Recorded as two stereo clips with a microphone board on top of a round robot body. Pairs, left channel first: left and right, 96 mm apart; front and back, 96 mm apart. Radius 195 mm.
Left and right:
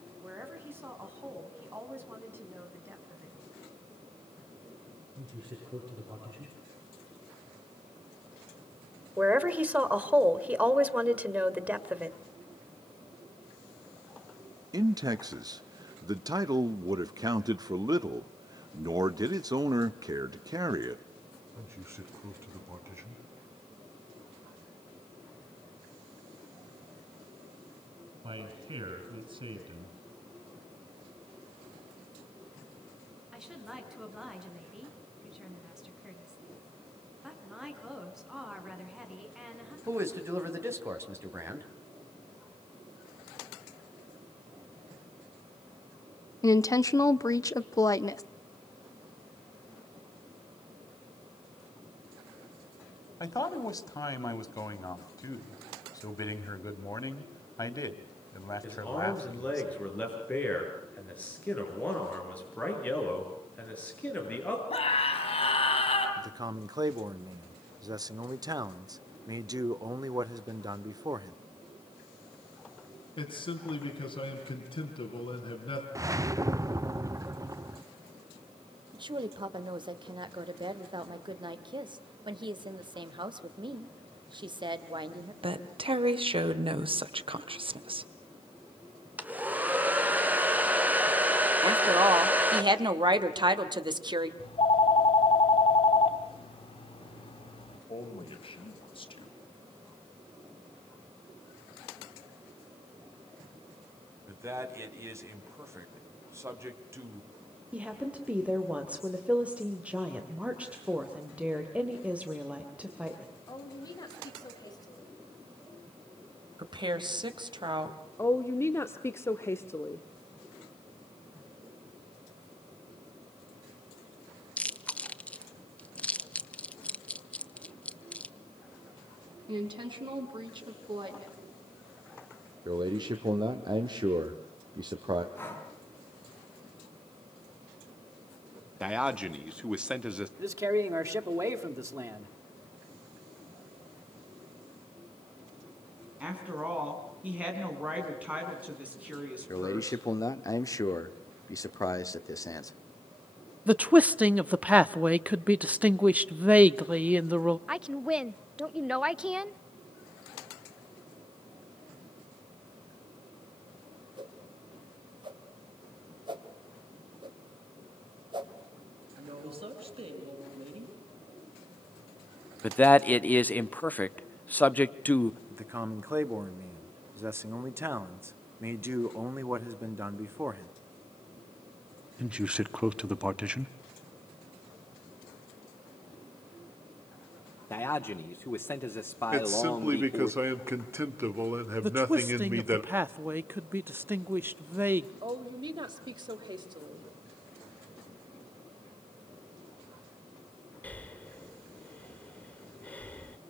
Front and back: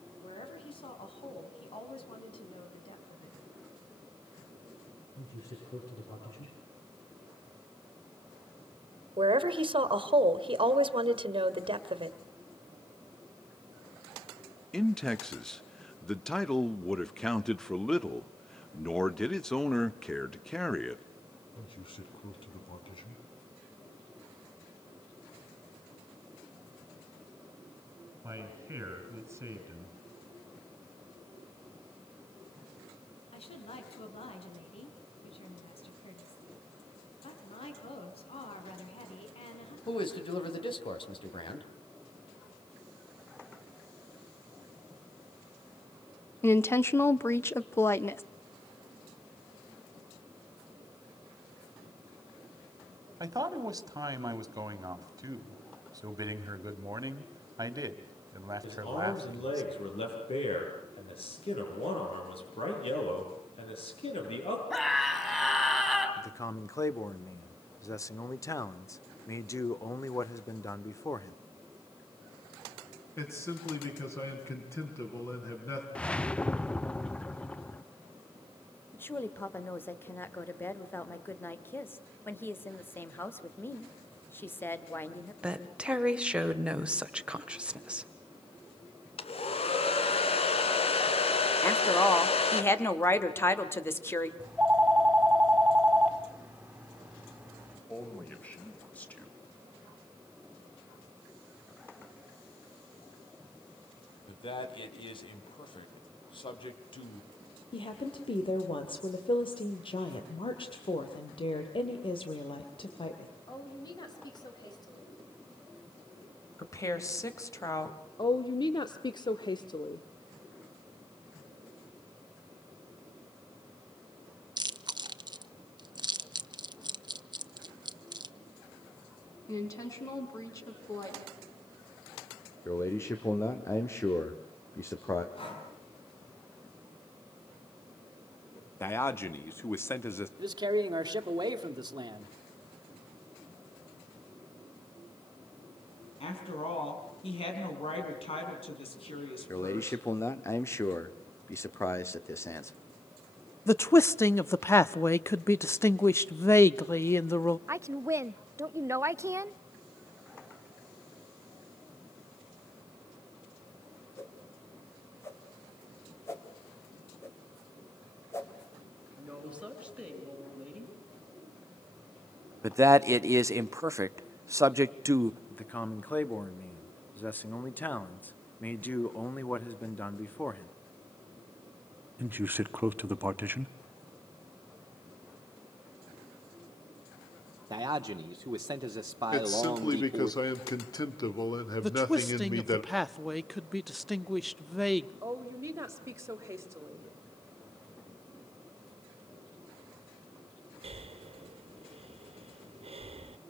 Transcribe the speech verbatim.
Wherever he saw a hole, he always wanted to know the depth of it. Do you fit quote to the pocket sheet? Wherever he saw a hole, he always wanted to know the depth of it. In Texas, the title would have counted for little, nor did its owner care to carry it. Won't you sit close to the partition? By a hair, it saved him. I should like to oblige a lady, returned the master courteously. But my clothes are rather heavy, and... Who is to deliver the discourse, Mister Brand? An intentional breach of politeness. I thought it was time I was going off too, so bidding her good morning, I did, and left His her arms laughing. And legs were left bare, and the skin of one arm was bright yellow, and the skin of the other... The common Claiborne man, possessing only talents, may do only what has been done before him. It's simply because I am contemptible and have not... Surely Papa knows I cannot go to bed without my goodnight kiss when he is in the same house with me, she said, winding her... But Terry showed no such consciousness. After all, he had no right or title to this curi... Only if she wants to. But that it is imperfect, subject to... He happened to be there once when the Philistine giant marched forth and dared any Israelite to fight him. Oh, you need not speak so hastily. Prepare six trout. Oh, you need not speak so hastily. An intentional breach of politeness. Your ladyship will not, I am sure, be surprised. Diogenes, who was sent as a... It is carrying our ship away from this land. After all, he had no right or title to this curious... Your ladyship will not, I am sure, be surprised at this answer. The twisting of the pathway could be distinguished vaguely in the... I can win. Don't you know I can? But that it is imperfect, subject to... The common Claiborne man, possessing only talents, may do only what has been done before him. Didn't you sit close to the partition? Diogenes, who was sent as a spy it's long... It's simply because I am contemptible and have the nothing in me that... The twisting of the pathway could be distinguished vague. Oh, you need not speak so hastily.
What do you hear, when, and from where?
0.2 s a woman speaking: 20° right, 5.5 m
5.2 s a man speaking: 35° right, 9 m
9.2 s a woman speaking: 160° right, 1.9 m
14.7 s a man speaking: 80° right, 1.0 m
21.5 s a man speaking: 25° right, 4.5 m
28.2 s a man speaking: 120° right, 5.5 m
33.3 s a woman speaking: 5° right, 5 m
39.9 s a man speaking: 25° right, 3.5 m
46.4 s a woman speaking: 55° left, 1.2 m
53.2 s a man speaking: 135° left, 2 m
58.6 s a man speaking: 15° left, 7.5 m
64.7 s a scream: 85° left, 7 m
66.2 s a man speaking: 50° right, 1.3 m
73.2 s a man speaking: 65° left, 4.5 m
76.0 s a whoosh: 70° right, 0.6 m
78.9 s a woman speaking: 65° right, 2 m
85.4 s a woman speaking: 100° right, 2 m
89.2 s a hair dryer: 15° right, 1.6 m
91.6 s a woman speaking: 60° right, 2.5 m
94.4 s a phone ringing: 100° left, 3 m
97.9 s a man speaking: 75° left, 4 m
104.3 s a man speaking: 30° right, 3.5 m
107.7 s a woman speaking: 15° right, 3 m
113.5 s a woman speaking: 45° left, 5.5 m
116.6 s a woman speaking: 55° right, 3 m
118.2 s a woman speaking: 30° left, 1.5 m
124.6 s chewing: 165° left, 1.2 m
129.5 s a woman speaking: 55° right, 6 m
132.7 s a man speaking: 60° right, 1.9 m
135.3 s breathing: 20° left, 6.5 m
138.8 s a man speaking: 20° right, 1.4 m
140.4 s a man speaking: 145° right, 2 m
146.2 s a woman speaking: 15° right, 4.5 m
149.5 s a man speaking: 50° left, 1.8 m
153.7 s a man speaking: 30° right, 1.1 m
157.7 s a woman speaking: 160° right, 0.9 m
164.2 s a whoosh: 60° right, 3 m
169.2 s a woman speaking: 100° right, 5.5 m
172.6 s a man speaking: 150° left, 1.1 m
175.5 s a man speaking: 55° right, 1.4 m
182.2 s a man speaking: 150° right, 1.5 m
187.7 s a man speaking: 145° left, 1.2 m
189.3 s a man speaking: 35° right, 1.9 m
191.8 s a man speaking: 90° right, 1.0 m
195.2 s a woman speaking: 120° right, 3 m
200.8 s breathing: 165° left, 1.5 m